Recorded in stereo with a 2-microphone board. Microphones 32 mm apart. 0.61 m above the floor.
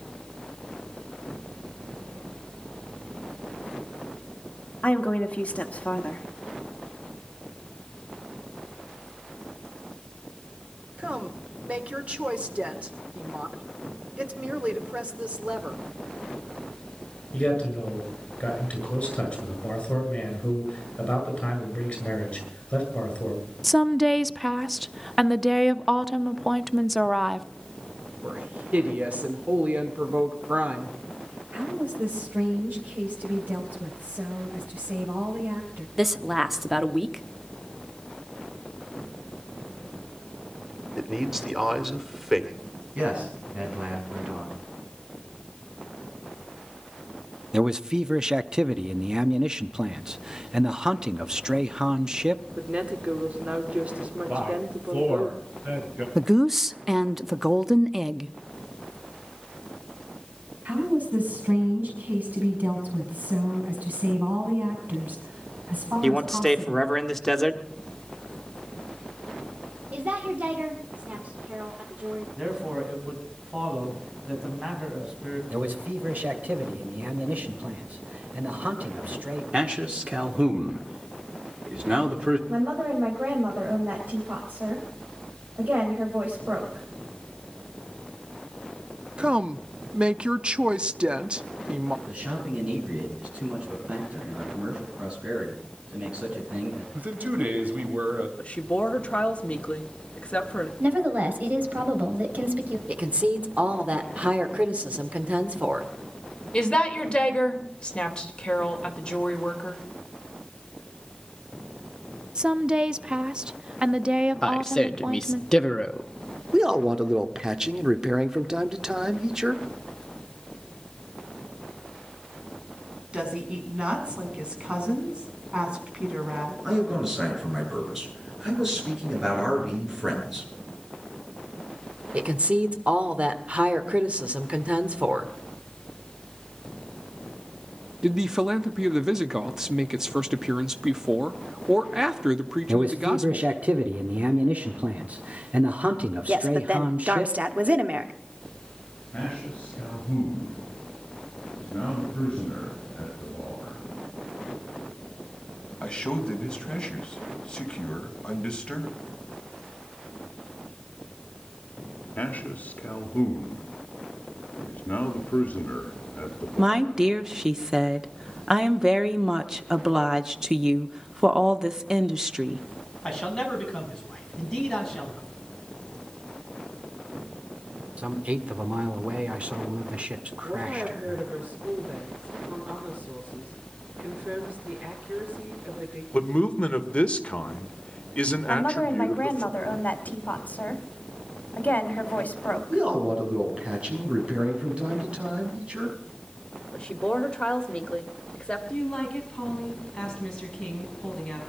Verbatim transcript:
I am going a few steps farther. Come, make your choice, Dent, he mocked. It's merely to press this lever. You got to know, got into close touch with a Barthorpe man who, about the time of Brink's marriage, left Barthorpe. Some days passed, and the day of autumn appointments arrived. For a hideous and wholly unprovoked crime. How was this strange case to be dealt with so as to save all the actors? This lasts about a week. It needs the eyes of faith. Yes, Ned Land went on. There was feverish activity in the ammunition plants and the hunting of stray Han ship. Magnetica was now just as much Five, four, the goose and the golden egg. How was this strange case to be dealt with so as to save all the actors? As far you want to stay forever in this desert? Is that your dagger? Snapped Carol at the door. Therefore, it would follow that the matter of spirit... There was feverish activity in the ammunition plants and the hunting of stray... Ashes Calhoun is now the first... My mother and my grandmother owned that teapot, sir. Again, her voice broke. Come, make your choice, Dent. He the shopping inebriate is too much of a factor in our commercial prosperity to make such a thing. Within two days, we were... Uh... She bore her trials meekly. Except for... Nevertheless, it is probable that conspicuous... It concedes all that higher criticism contends for. Is that your dagger? Snapped Carol at the jewelry worker. Some days passed, and the day of I said to Miss Devereaux. We all want a little patching and repairing from time to time, he chirped. Does he eat nuts like his cousins? Asked Peter Rabbit. I have gone aside from my purpose. I was speaking about our being friends. It concedes all that higher criticism contends for. Did the philanthropy of the Visigoths make its first appearance before or after the preaching of the gospel? There was feverish activity in the ammunition plants and the hunting of yes, stray Han ships. Yes, but then Darmstadt was in America. Ashes Calhoun is now a prisoner at the bar. I showed them his treasures, secure, undisturbed. Ashes Calhoun is now the prisoner at the bar. My dear, she said, I am very much obliged to you for all this industry. I shall never become his wife. Indeed, I shall not. Some eighth of a mile away, I saw one of the ships crash. What I heard of her school bags from other sources confirms the accuracy of the data. But movement of this kind is an attribute. My mother and my grandmother owned that teapot, sir. Again, her voice broke. We all want a little patching, repairing from time to time, sure. But she bore her trials meekly, except... Do you like it, Polly? Asked Mister King, holding out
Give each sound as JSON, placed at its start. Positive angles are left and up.
{"t": 4.8, "sound": "a woman speaking", "side_deg": 45, "distance_m": 1.1}
{"t": 11.0, "sound": "a woman speaking", "side_deg": -45, "distance_m": 2.0}
{"t": 17.3, "sound": "a man speaking", "side_deg": 35, "distance_m": 8.0}
{"t": 23.6, "sound": "a woman speaking", "side_deg": 0, "distance_m": 0.6}
{"t": 28.2, "sound": "a woman speaking", "side_deg": -55, "distance_m": 1.8}
{"t": 31.5, "sound": "a woman speaking", "side_deg": -70, "distance_m": 2.5}
{"t": 36.0, "sound": "a woman speaking", "side_deg": -5, "distance_m": 1.1}
{"t": 41.0, "sound": "a man speaking", "side_deg": -10, "distance_m": 1.9}
{"t": 43.0, "sound": "a man speaking", "side_deg": -40, "distance_m": 6.5}
{"t": 47.5, "sound": "a man speaking", "side_deg": -20, "distance_m": 0.6}
{"t": 52.5, "sound": "a woman speaking", "side_deg": -45, "distance_m": 1.5}
{"t": 54.3, "sound": "a man speaking", "side_deg": -55, "distance_m": 7.5}
{"t": 56.1, "sound": "a woman speaking", "side_deg": -10, "distance_m": 0.6}
{"t": 60.6, "sound": "a woman speaking", "side_deg": -70, "distance_m": 4.5}
{"t": 66.0, "sound": "a man speaking", "side_deg": 10, "distance_m": 1.4}
{"t": 69.9, "sound": "a woman speaking", "side_deg": -60, "distance_m": 1.7}
{"t": 72.4, "sound": "a man speaking", "side_deg": -20, "distance_m": 5.5}
{"t": 75.5, "sound": "a man speaking", "side_deg": -65, "distance_m": 3.0}
{"t": 79.5, "sound": "a man speaking", "side_deg": -40, "distance_m": 1.9}
{"t": 82.5, "sound": "a woman speaking", "side_deg": -65, "distance_m": 3.5}
{"t": 89.2, "sound": "a woman speaking", "side_deg": -30, "distance_m": 0.6}
{"t": 92.1, "sound": "a man speaking", "side_deg": -35, "distance_m": 8.5}
{"t": 96.9, "sound": "a man speaking", "side_deg": -60, "distance_m": 3.0}
{"t": 98.4, "sound": "a woman speaking", "side_deg": 40, "distance_m": 1.6}
{"t": 100.8, "sound": "a woman speaking", "side_deg": -65, "distance_m": 3.5}
{"t": 102.9, "sound": "a woman speaking", "side_deg": -50, "distance_m": 2.0}
{"t": 106.5, "sound": "a woman speaking", "side_deg": 30, "distance_m": 3.0}
{"t": 112.3, "sound": "a woman speaking", "side_deg": -30, "distance_m": 0.6}
{"t": 114.4, "sound": "a man speaking", "side_deg": 15, "distance_m": 0.8}
{"t": 116.5, "sound": "a man speaking", "side_deg": -20, "distance_m": 1.2}
{"t": 123.1, "sound": "a woman speaking", "side_deg": -35, "distance_m": 5.0}
{"t": 126.6, "sound": "a man speaking", "side_deg": -10, "distance_m": 8.5}
{"t": 132.1, "sound": "a woman speaking", "side_deg": -40, "distance_m": 1.5}
{"t": 138.0, "sound": "a man speaking", "side_deg": -15, "distance_m": 0.6}
{"t": 142.7, "sound": "a man speaking", "side_deg": -55, "distance_m": 1.1}
{"t": 146.3, "sound": "a woman speaking", "side_deg": -50, "distance_m": 1.4}
{"t": 149.1, "sound": "a man speaking", "side_deg": 35, "distance_m": 9.5}
{"t": 155.8, "sound": "a man speaking", "side_deg": 25, "distance_m": 3.0}
{"t": 162.2, "sound": "a man speaking", "side_deg": 60, "distance_m": 1.4}
{"t": 166.6, "sound": "a woman speaking", "side_deg": -20, "distance_m": 0.9}
{"t": 173.0, "sound": "a man speaking", "side_deg": 15, "distance_m": 5.5}
{"t": 178.0, "sound": "a man speaking", "side_deg": -45, "distance_m": 1.6}
{"t": 180.4, "sound": "a woman speaking", "side_deg": -65, "distance_m": 9.0}
{"t": 186.1, "sound": "a man speaking", "side_deg": 40, "distance_m": 1.5}
{"t": 188.5, "sound": "a woman speaking", "side_deg": 65, "distance_m": 1.5}
{"t": 192.7, "sound": "a man speaking", "side_deg": -40, "distance_m": 6.0}
{"t": 196.7, "sound": "a woman speaking", "side_deg": 25, "distance_m": 1.4}
{"t": 198.7, "sound": "a woman speaking", "side_deg": 15, "distance_m": 5.0}